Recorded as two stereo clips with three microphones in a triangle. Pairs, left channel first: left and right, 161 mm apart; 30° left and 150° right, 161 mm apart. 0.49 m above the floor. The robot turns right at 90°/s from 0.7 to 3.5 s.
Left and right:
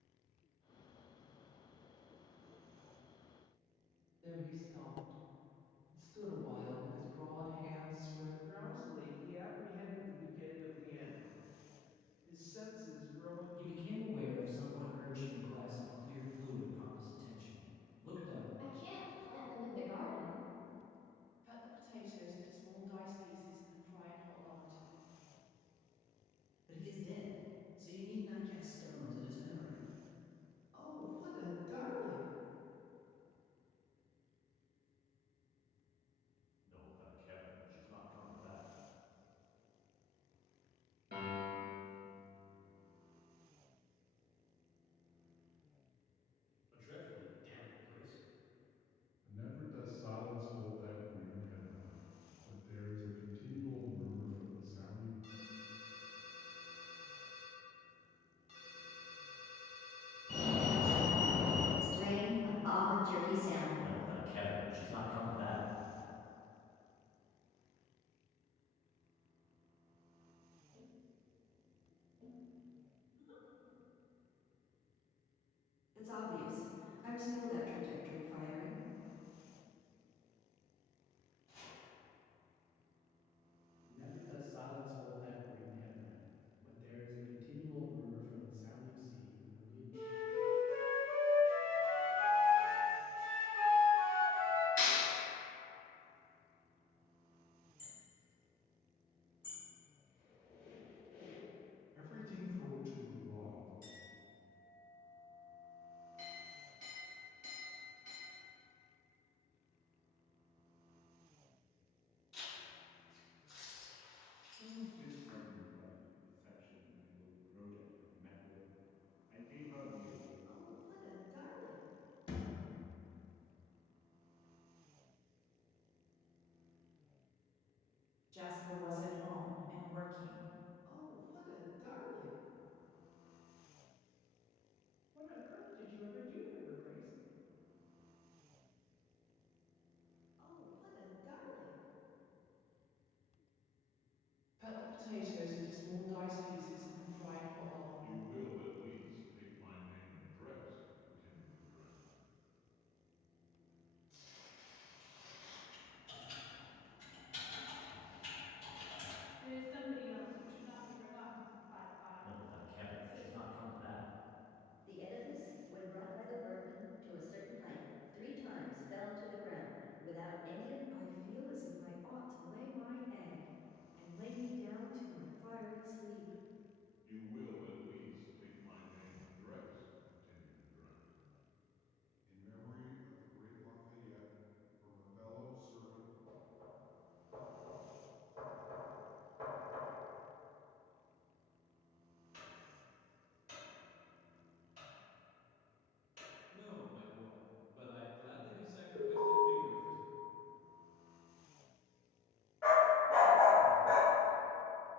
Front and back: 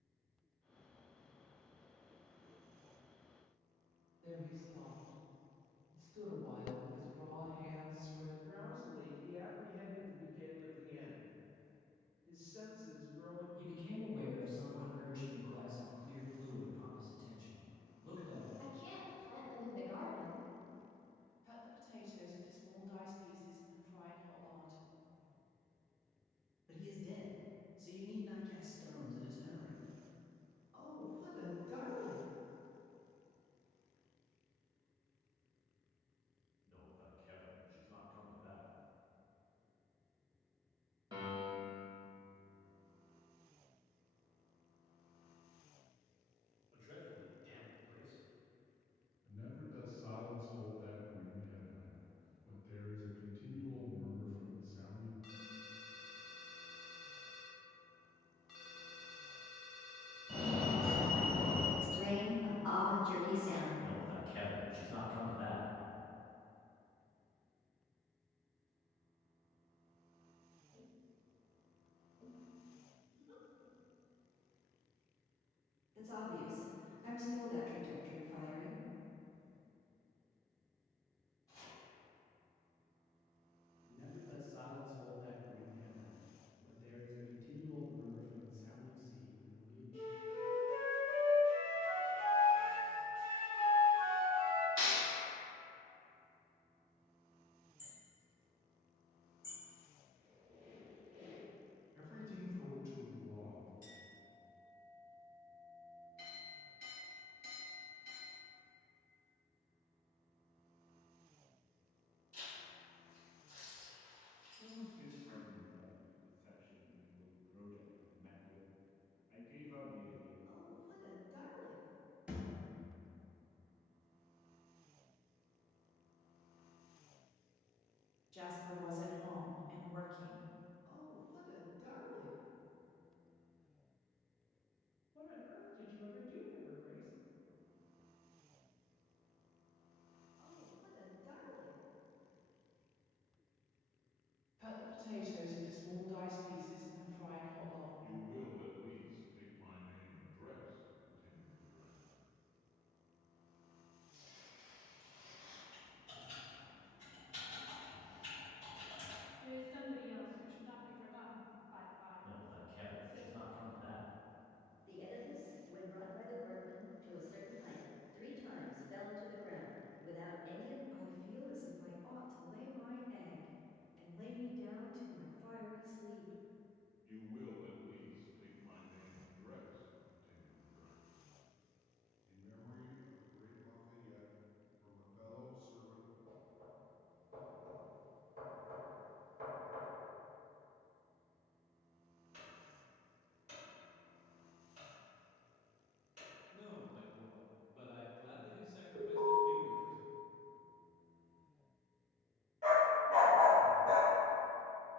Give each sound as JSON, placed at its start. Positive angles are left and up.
{"t": 4.2, "sound": "a woman speaking", "azimuth_deg": -145, "distance_m": 2.0}
{"t": 8.4, "sound": "a woman speaking", "azimuth_deg": 150, "distance_m": 0.8}
{"t": 13.6, "sound": "a man speaking", "azimuth_deg": 160, "distance_m": 1.4}
{"t": 18.6, "sound": "a woman speaking", "azimuth_deg": 90, "distance_m": 0.8}
{"t": 21.4, "sound": "a woman speaking", "azimuth_deg": -25, "distance_m": 0.7}
{"t": 26.7, "sound": "a man speaking", "azimuth_deg": 125, "distance_m": 1.0}
{"t": 30.7, "sound": "a woman speaking", "azimuth_deg": -85, "distance_m": 1.4}
{"t": 36.7, "sound": "a man speaking", "azimuth_deg": 95, "distance_m": 0.9}
{"t": 41.1, "sound": "a piano", "azimuth_deg": -85, "distance_m": 0.6}
{"t": 46.7, "sound": "a man speaking", "azimuth_deg": -175, "distance_m": 1.3}
{"t": 49.2, "sound": "a man speaking", "azimuth_deg": 75, "distance_m": 1.0}
{"t": 55.2, "sound": "a ringtone", "azimuth_deg": -60, "distance_m": 0.5}
{"t": 60.3, "sound": "a fire alarm", "azimuth_deg": 175, "distance_m": 1.6}
{"t": 61.8, "sound": "a woman speaking", "azimuth_deg": -85, "distance_m": 0.7}
{"t": 63.8, "sound": "a man speaking", "azimuth_deg": -105, "distance_m": 1.3}
{"t": 70.7, "sound": "tapping", "azimuth_deg": -55, "distance_m": 0.8}
{"t": 73.1, "sound": "a giggle", "azimuth_deg": -100, "distance_m": 1.6}
{"t": 76.0, "sound": "a woman speaking", "azimuth_deg": -165, "distance_m": 1.2}
{"t": 81.5, "sound": "chopping", "azimuth_deg": 55, "distance_m": 1.0}
{"t": 83.9, "sound": "a man speaking", "azimuth_deg": -25, "distance_m": 0.8}
{"t": 89.9, "sound": "a flute", "azimuth_deg": 20, "distance_m": 0.9}
{"t": 94.8, "sound": "a clap", "azimuth_deg": -90, "distance_m": 1.7}
{"t": 97.8, "sound": "hammering", "azimuth_deg": 140, "distance_m": 1.3}
{"t": 100.1, "sound": "a squeak", "azimuth_deg": 170, "distance_m": 1.0}
{"t": 102.0, "sound": "a man speaking", "azimuth_deg": -125, "distance_m": 0.7}
{"t": 103.8, "sound": "a clink", "azimuth_deg": -115, "distance_m": 1.0}
{"t": 106.2, "sound": "a clink", "azimuth_deg": -130, "distance_m": 1.2}
{"t": 112.3, "sound": "a zipper", "azimuth_deg": 180, "distance_m": 0.9}
{"t": 114.6, "sound": "a man speaking", "azimuth_deg": -170, "distance_m": 1.9}
{"t": 120.5, "sound": "a woman speaking", "azimuth_deg": -150, "distance_m": 1.3}
{"t": 122.3, "sound": "a thud", "azimuth_deg": 130, "distance_m": 0.6}
{"t": 128.3, "sound": "a woman speaking", "azimuth_deg": -65, "distance_m": 1.0}
{"t": 130.8, "sound": "a woman speaking", "azimuth_deg": 15, "distance_m": 1.1}
{"t": 135.2, "sound": "a woman speaking", "azimuth_deg": -20, "distance_m": 0.8}
{"t": 140.4, "sound": "a woman speaking", "azimuth_deg": 145, "distance_m": 1.4}
{"t": 144.6, "sound": "a woman speaking", "azimuth_deg": -50, "distance_m": 1.2}
{"t": 148.0, "sound": "a man speaking", "azimuth_deg": -165, "distance_m": 1.5}
{"t": 154.1, "sound": "tearing paper", "azimuth_deg": 0, "distance_m": 1.1}
{"t": 155.7, "sound": "typing on a keyboard", "azimuth_deg": -120, "distance_m": 1.8}
{"t": 159.4, "sound": "a woman speaking", "azimuth_deg": 165, "distance_m": 0.9}
{"t": 162.2, "sound": "a man speaking", "azimuth_deg": -140, "distance_m": 0.9}
{"t": 164.9, "sound": "a woman speaking", "azimuth_deg": 60, "distance_m": 0.8}
{"t": 170.9, "sound": "a woman speaking", "azimuth_deg": 110, "distance_m": 0.8}
{"t": 177.1, "sound": "a man speaking", "azimuth_deg": 140, "distance_m": 0.8}
{"t": 182.3, "sound": "a man speaking", "azimuth_deg": -15, "distance_m": 1.0}
{"t": 186.3, "sound": "knocking", "azimuth_deg": -140, "distance_m": 1.1}
{"t": 192.3, "sound": "a clunk", "azimuth_deg": -115, "distance_m": 1.8}
{"t": 196.5, "sound": "a man speaking", "azimuth_deg": -70, "distance_m": 1.0}
{"t": 198.9, "sound": "an alarm", "azimuth_deg": -130, "distance_m": 1.4}
{"t": 202.6, "sound": "a dog barking", "azimuth_deg": 170, "distance_m": 0.7}